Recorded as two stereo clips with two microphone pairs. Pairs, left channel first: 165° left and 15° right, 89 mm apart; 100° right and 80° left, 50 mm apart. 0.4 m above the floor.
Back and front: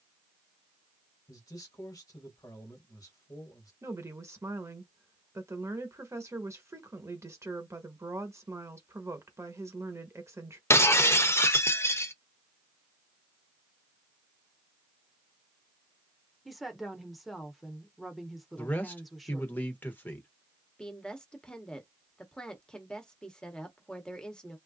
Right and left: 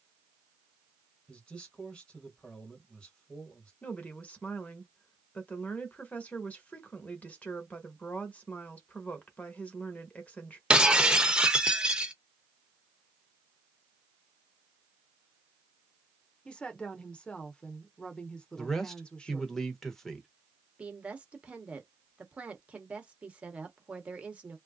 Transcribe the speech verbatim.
His discourse to the Parliament was full of... Nobody was smiling, but the learned professor was frequently disturbed by the broad smiles provoked by his learned eccentricity. He sat down himself and, rubbing his little hands, was short. The rest he would leave to fate. Being thus dependent, the plant can best be set up where there is no...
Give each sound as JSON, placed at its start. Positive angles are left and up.
{"t": 1.3, "sound": "a man speaking", "azimuth_deg": -165, "distance_m": 2.0}
{"t": 3.8, "sound": "a woman speaking", "azimuth_deg": -60, "distance_m": 1.1}
{"t": 10.7, "sound": "breaking glass", "azimuth_deg": 145, "distance_m": 0.6}
{"t": 16.4, "sound": "a woman speaking", "azimuth_deg": -105, "distance_m": 0.8}
{"t": 18.6, "sound": "a man speaking", "azimuth_deg": -160, "distance_m": 0.9}
{"t": 20.8, "sound": "a woman speaking", "azimuth_deg": 95, "distance_m": 1.0}